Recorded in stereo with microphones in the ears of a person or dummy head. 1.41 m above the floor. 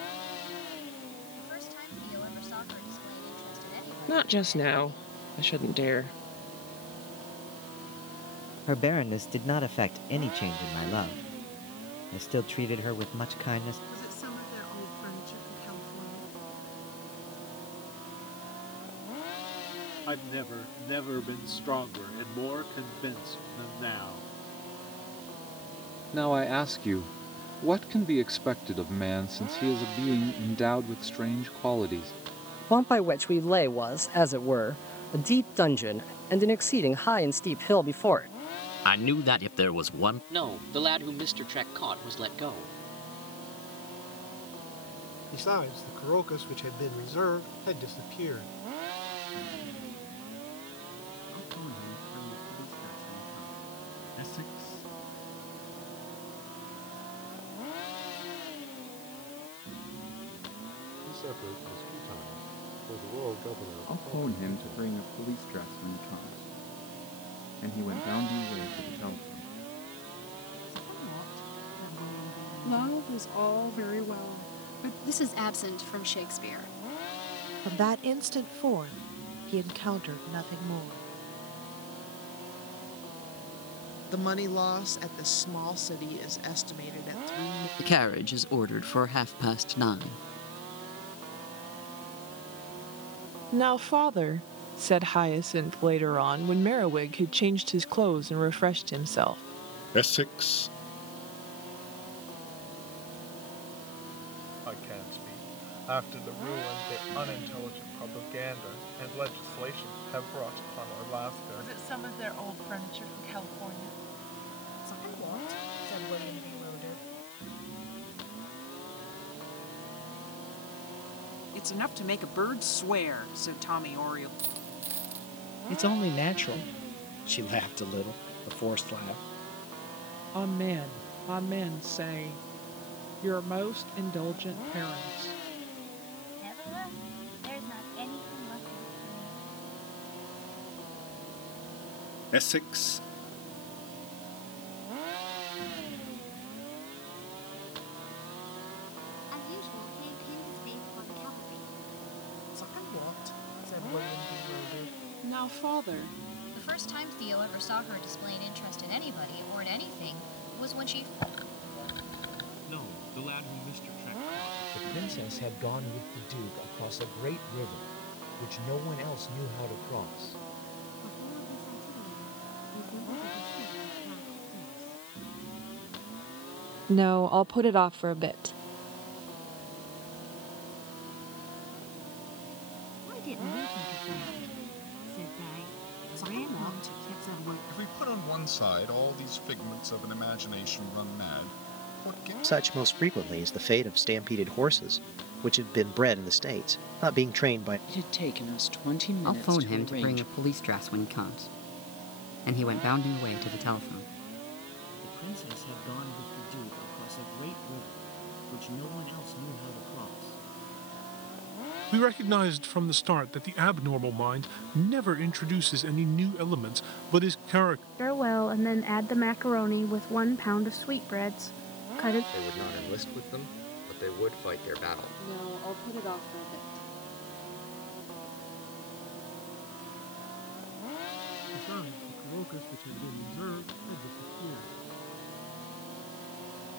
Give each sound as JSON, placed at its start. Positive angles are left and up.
{"t": 1.4, "sound": "a woman speaking", "side_deg": 65}
{"t": 4.1, "sound": "a woman speaking", "side_deg": 45}
{"t": 8.7, "sound": "a man speaking", "side_deg": 35}
{"t": 13.9, "sound": "a woman speaking", "side_deg": 85}
{"t": 20.1, "sound": "a man speaking", "side_deg": 25}
{"t": 26.1, "sound": "a man speaking", "side_deg": 0}
{"t": 32.7, "sound": "a man speaking", "side_deg": 15}
{"t": 38.9, "sound": "a man speaking", "side_deg": 85}
{"t": 40.3, "sound": "a man speaking", "side_deg": -30}
{"t": 45.3, "sound": "a man speaking", "side_deg": 85}
{"t": 51.3, "sound": "a man speaking", "side_deg": 70}
{"t": 54.2, "sound": "a man speaking", "side_deg": 90}
{"t": 61.1, "sound": "a man speaking", "side_deg": -20}
{"t": 63.9, "sound": "a man speaking", "side_deg": 55}
{"t": 70.7, "sound": "a woman speaking", "side_deg": 80}
{"t": 72.7, "sound": "a woman speaking", "side_deg": 65}
{"t": 75.0, "sound": "a woman speaking", "side_deg": 70}
{"t": 77.7, "sound": "a woman speaking", "side_deg": -75}
{"t": 84.1, "sound": "a woman speaking", "side_deg": 55}
{"t": 87.8, "sound": "a woman speaking", "side_deg": 80}
{"t": 93.5, "sound": "a woman speaking", "side_deg": -30}
{"t": 99.9, "sound": "a man speaking", "side_deg": 25}
{"t": 104.7, "sound": "a woman speaking", "side_deg": -10}
{"t": 111.6, "sound": "a woman speaking", "side_deg": 0}
{"t": 114.8, "sound": "a woman speaking", "side_deg": 60}
{"t": 121.5, "sound": "a woman speaking", "side_deg": 80}
{"t": 124.4, "sound": "a dropped coin", "side_deg": -15}
{"t": 125.7, "sound": "a man speaking", "side_deg": 35}
{"t": 130.3, "sound": "a woman speaking", "side_deg": -15}
{"t": 136.4, "sound": "a woman speaking", "side_deg": 10}
{"t": 142.3, "sound": "a man speaking", "side_deg": 80}
{"t": 149.3, "sound": "a woman speaking", "side_deg": 75}
{"t": 152.6, "sound": "a woman speaking", "side_deg": 70}
{"t": 155.2, "sound": "a woman speaking", "side_deg": -85}
{"t": 156.6, "sound": "a woman speaking", "side_deg": 80}
{"t": 161.2, "sound": "typing on a keyboard", "side_deg": 20}
{"t": 162.7, "sound": "a man speaking", "side_deg": 40}
{"t": 164.7, "sound": "a man speaking", "side_deg": 50}
{"t": 171.0, "sound": "a woman speaking", "side_deg": 90}
{"t": 176.9, "sound": "a woman speaking", "side_deg": -20}
{"t": 183.1, "sound": "a woman speaking", "side_deg": 5}
{"t": 186.2, "sound": "a woman speaking", "side_deg": 85}
{"t": 187.7, "sound": "a man speaking", "side_deg": 85}
{"t": 192.4, "sound": "a man speaking", "side_deg": -20}
{"t": 197.9, "sound": "a woman speaking", "side_deg": 50}
{"t": 199.2, "sound": "a man speaking", "side_deg": 80}
{"t": 205.0, "sound": "a man speaking", "side_deg": 30}
{"t": 211.9, "sound": "a man speaking", "side_deg": -55}
{"t": 218.0, "sound": "a woman speaking", "side_deg": 20}
{"t": 222.3, "sound": "a man speaking", "side_deg": 65}
{"t": 225.2, "sound": "a woman speaking", "side_deg": 20}
{"t": 231.5, "sound": "a man speaking", "side_deg": 85}